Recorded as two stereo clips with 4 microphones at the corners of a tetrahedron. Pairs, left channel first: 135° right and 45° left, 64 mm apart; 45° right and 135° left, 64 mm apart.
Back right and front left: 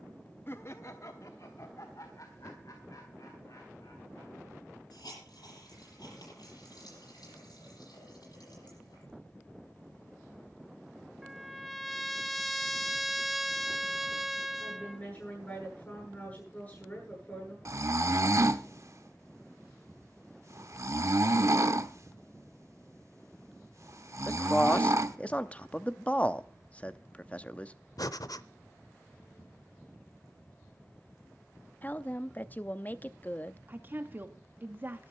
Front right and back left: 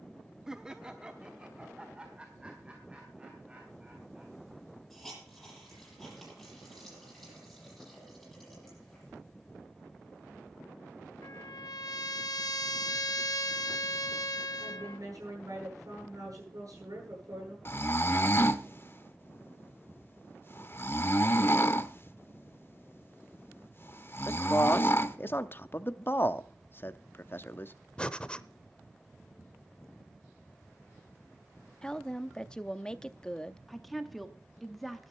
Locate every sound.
0.5 s laughter: 150° right, 0.6 m; by 4.6 s 155° right, 3.5 m
4.9 s a hiss: 135° right, 10 m
11.2 s a trumpet: 45° right, 0.7 m
14.6 s a woman speaking: 160° left, 9.5 m
17.6 s snoring: 5° left, 0.7 m
24.3 s a man speaking: 75° right, 0.7 m
28.0 s breathing: 120° right, 0.5 m
31.8 s a woman speaking: 110° right, 0.5 m
33.7 s a woman speaking: 45° left, 1.2 m